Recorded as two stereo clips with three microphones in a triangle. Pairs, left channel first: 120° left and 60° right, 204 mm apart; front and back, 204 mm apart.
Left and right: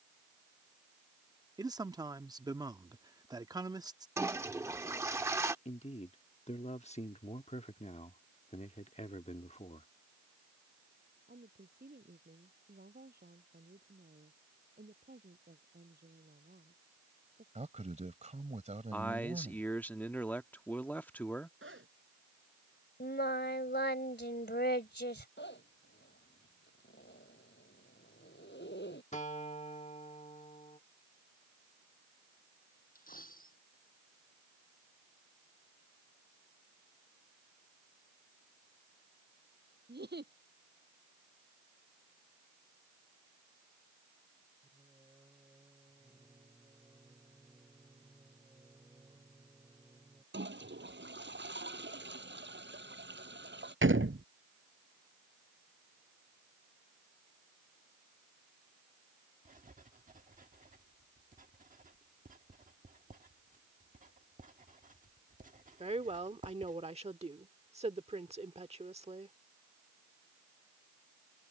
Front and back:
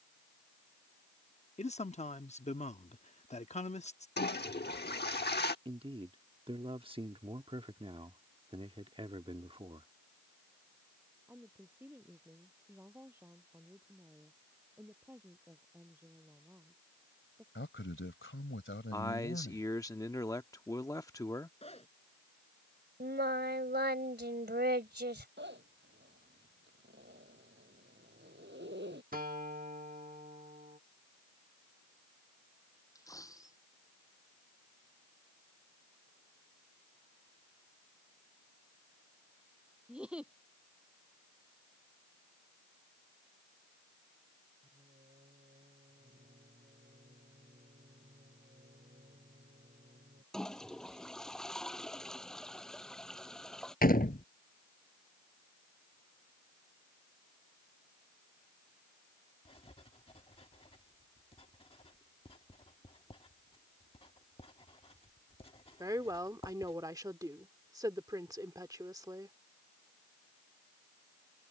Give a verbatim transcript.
It is sometimes bemoaned that economists... Indeed, their love seemed more perfect now than it had ever been before. On the preceding evening, Jean Valjean wanted to marry in the presence of M. Gillenormand. How could it have come without any Eyes, warning? Ears, and intellect were left to her. My London Bridge is... Very well, I know what I shall do, said the prince impetuously.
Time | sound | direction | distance
1.6 | a man speaking | 5° right | ?
4.2 | a toilet flushing | 15° left | ?
5.7 | a man speaking | 140° left | ?
11.3 | a woman speaking | 100° right | ?
17.6 | a man speaking | 5° right | ?
18.9 | a man speaking | 50° left | ?
21.6 | a zipper | 60° right | ?
23.0 | singing | 150° left | ?
25.4 | a zipper | 150° left | ?
29.1 | a guitar | 160° left | ?
33.0 | a dropped coin | 75° left | ?
39.9 | a giggle | 95° right | ?
44.6 | singing | 130° right | ?
50.3 | a toilet flushing | 85° right | ?
53.8 | a door slam | 45° right | ?
59.5 | writing | 45° right | ?
65.8 | a woman speaking | 110° right | ?